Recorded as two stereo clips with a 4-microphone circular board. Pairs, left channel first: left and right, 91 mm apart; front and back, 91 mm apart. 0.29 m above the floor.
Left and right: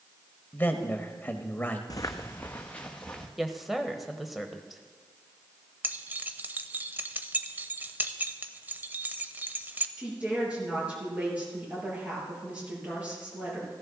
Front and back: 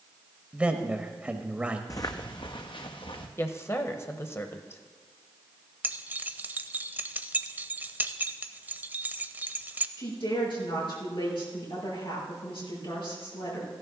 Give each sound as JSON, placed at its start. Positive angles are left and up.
{"t": 0.5, "sound": "a man speaking", "azimuth_deg": 125, "distance_m": 1.0}
{"t": 1.9, "sound": "footsteps", "azimuth_deg": 50, "distance_m": 0.8}
{"t": 3.4, "sound": "a woman speaking", "azimuth_deg": -5, "distance_m": 1.0}
{"t": 5.8, "sound": "keys jangling", "azimuth_deg": -135, "distance_m": 0.6}
{"t": 10.0, "sound": "a woman speaking", "azimuth_deg": -15, "distance_m": 5.5}